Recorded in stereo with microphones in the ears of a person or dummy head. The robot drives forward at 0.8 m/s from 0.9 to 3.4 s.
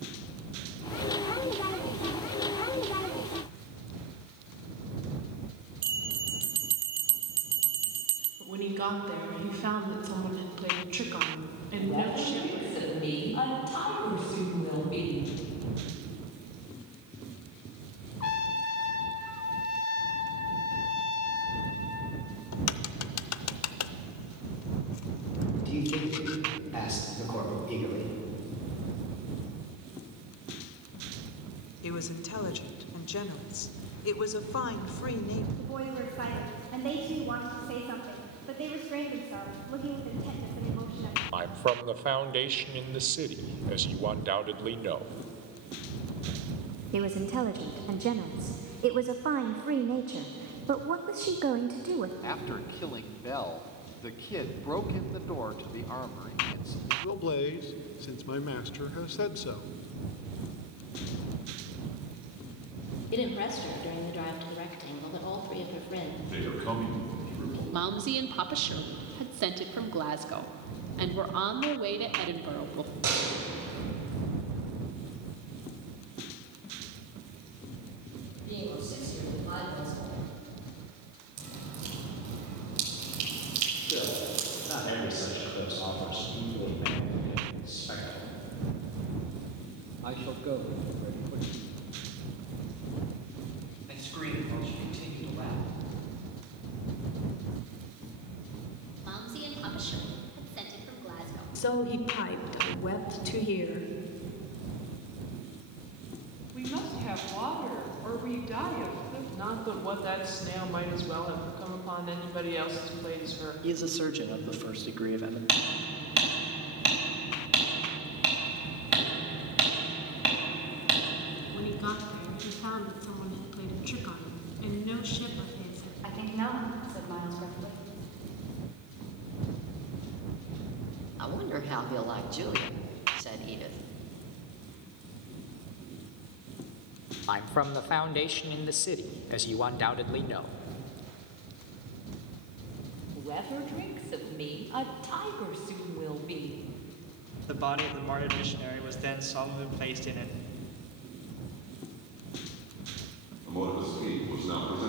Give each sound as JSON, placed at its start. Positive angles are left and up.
{"t": 5.8, "sound": "a bell", "side_deg": -55, "distance_m": 0.9}
{"t": 8.4, "sound": "a woman speaking", "side_deg": -45, "distance_m": 2.0}
{"t": 11.8, "sound": "a woman speaking", "side_deg": 25, "distance_m": 4.5}
{"t": 18.2, "sound": "a trumpet", "side_deg": 75, "distance_m": 1.2}
{"t": 22.5, "sound": "a crack", "side_deg": 80, "distance_m": 0.5}
{"t": 25.6, "sound": "a man speaking", "side_deg": -10, "distance_m": 4.5}
{"t": 31.8, "sound": "a woman speaking", "side_deg": 70, "distance_m": 0.8}
{"t": 35.6, "sound": "a woman speaking", "side_deg": -65, "distance_m": 1.7}
{"t": 41.3, "sound": "a man speaking", "side_deg": -40, "distance_m": 0.7}
{"t": 46.9, "sound": "a woman speaking", "side_deg": -45, "distance_m": 0.7}
{"t": 52.2, "sound": "a man speaking", "side_deg": 15, "distance_m": 0.9}
{"t": 56.9, "sound": "a man speaking", "side_deg": 65, "distance_m": 0.6}
{"t": 63.1, "sound": "a woman speaking", "side_deg": 45, "distance_m": 1.0}
{"t": 66.2, "sound": "a man speaking", "side_deg": -10, "distance_m": 5.0}
{"t": 67.7, "sound": "a woman speaking", "side_deg": -80, "distance_m": 0.7}
{"t": 73.0, "sound": "a door slam", "side_deg": -75, "distance_m": 5.5}
{"t": 78.3, "sound": "a man speaking", "side_deg": -40, "distance_m": 5.5}
{"t": 81.4, "sound": "dripping", "side_deg": -80, "distance_m": 6.0}
{"t": 83.8, "sound": "a man speaking", "side_deg": 20, "distance_m": 3.0}
{"t": 90.0, "sound": "a man speaking", "side_deg": -45, "distance_m": 0.9}
{"t": 93.9, "sound": "a man speaking", "side_deg": -55, "distance_m": 5.5}
{"t": 99.0, "sound": "a woman speaking", "side_deg": -70, "distance_m": 3.5}
{"t": 101.5, "sound": "a woman speaking", "side_deg": 55, "distance_m": 1.2}
{"t": 106.5, "sound": "a woman speaking", "side_deg": -5, "distance_m": 2.5}
{"t": 109.3, "sound": "a woman speaking", "side_deg": -20, "distance_m": 2.0}
{"t": 113.6, "sound": "a man speaking", "side_deg": -75, "distance_m": 1.5}
{"t": 115.5, "sound": "hammering", "side_deg": -55, "distance_m": 4.0}
{"t": 121.5, "sound": "a woman speaking", "side_deg": 65, "distance_m": 2.0}
{"t": 126.0, "sound": "a woman speaking", "side_deg": -20, "distance_m": 3.5}
{"t": 131.2, "sound": "a woman speaking", "side_deg": -75, "distance_m": 1.8}
{"t": 137.3, "sound": "a man speaking", "side_deg": 60, "distance_m": 0.5}
{"t": 143.2, "sound": "a woman speaking", "side_deg": -35, "distance_m": 1.9}
{"t": 147.5, "sound": "a man speaking", "side_deg": -80, "distance_m": 1.4}
{"t": 153.4, "sound": "a man speaking", "side_deg": -35, "distance_m": 2.5}